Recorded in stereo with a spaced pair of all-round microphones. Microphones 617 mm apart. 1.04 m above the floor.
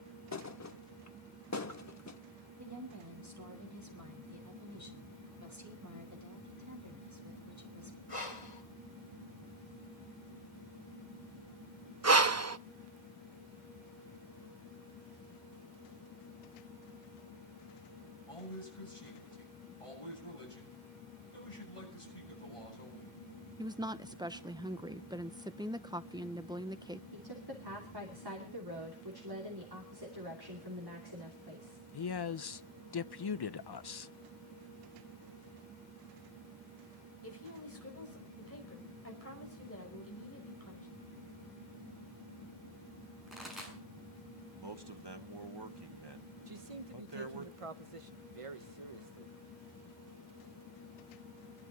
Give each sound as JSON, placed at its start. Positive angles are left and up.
{"t": 0.3, "sound": "a thud", "side_deg": 30, "distance_m": 0.8}
{"t": 2.6, "sound": "a woman speaking", "side_deg": -25, "distance_m": 4.5}
{"t": 8.1, "sound": "breathing", "side_deg": 55, "distance_m": 2.5}
{"t": 12.0, "sound": "breathing", "side_deg": -25, "distance_m": 0.6}
{"t": 18.3, "sound": "a man speaking", "side_deg": 55, "distance_m": 8.0}
{"t": 23.6, "sound": "a woman speaking", "side_deg": -5, "distance_m": 0.5}
{"t": 27.1, "sound": "a woman speaking", "side_deg": -35, "distance_m": 3.0}
{"t": 31.9, "sound": "a man speaking", "side_deg": 45, "distance_m": 0.5}
{"t": 37.2, "sound": "a woman speaking", "side_deg": 20, "distance_m": 4.5}
{"t": 43.3, "sound": "a pop", "side_deg": 0, "distance_m": 6.5}
{"t": 44.6, "sound": "a man speaking", "side_deg": -40, "distance_m": 1.3}
{"t": 46.5, "sound": "a man speaking", "side_deg": -60, "distance_m": 1.0}